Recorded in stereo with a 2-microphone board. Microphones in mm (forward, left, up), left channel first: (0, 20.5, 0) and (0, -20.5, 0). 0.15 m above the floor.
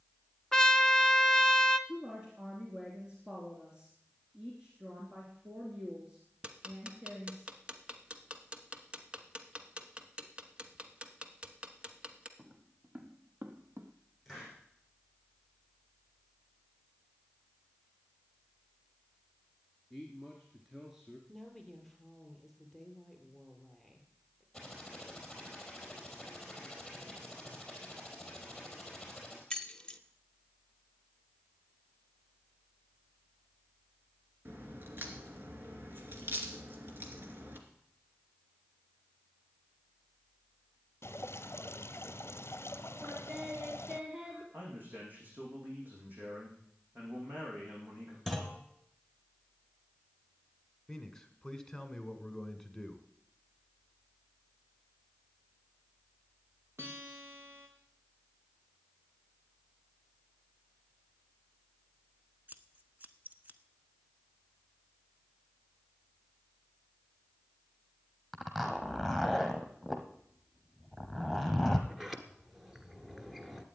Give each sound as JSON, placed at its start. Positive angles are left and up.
{"t": 0.5, "sound": "a trumpet", "side_deg": 15, "distance_m": 0.7}
{"t": 1.9, "sound": "a woman speaking", "side_deg": -20, "distance_m": 2.5}
{"t": 6.4, "sound": "ticking", "side_deg": -25, "distance_m": 1.1}
{"t": 12.4, "sound": "footsteps", "side_deg": -20, "distance_m": 2.5}
{"t": 14.2, "sound": "a hiss", "side_deg": 0, "distance_m": 7.5}
{"t": 19.9, "sound": "a man speaking", "side_deg": -5, "distance_m": 1.7}
{"t": 21.3, "sound": "a woman speaking", "side_deg": 0, "distance_m": 3.0}
{"t": 24.5, "sound": "typing on a keyboard", "side_deg": 10, "distance_m": 4.0}
{"t": 29.5, "sound": "keys jangling", "side_deg": 20, "distance_m": 0.7}
{"t": 34.5, "sound": "a crack", "side_deg": -50, "distance_m": 2.5}
{"t": 41.0, "sound": "dripping", "side_deg": 75, "distance_m": 0.7}
{"t": 43.0, "sound": "singing", "side_deg": -30, "distance_m": 3.5}
{"t": 44.5, "sound": "a man speaking", "side_deg": -40, "distance_m": 6.5}
{"t": 48.3, "sound": "a clunk", "side_deg": -5, "distance_m": 2.0}
{"t": 50.9, "sound": "a man speaking", "side_deg": 10, "distance_m": 1.6}
{"t": 56.8, "sound": "a guitar", "side_deg": -75, "distance_m": 5.0}
{"t": 62.5, "sound": "scissors", "side_deg": -40, "distance_m": 0.8}
{"t": 68.3, "sound": "a zipper", "side_deg": -5, "distance_m": 1.8}
{"t": 71.9, "sound": "a sliding door", "side_deg": -10, "distance_m": 1.1}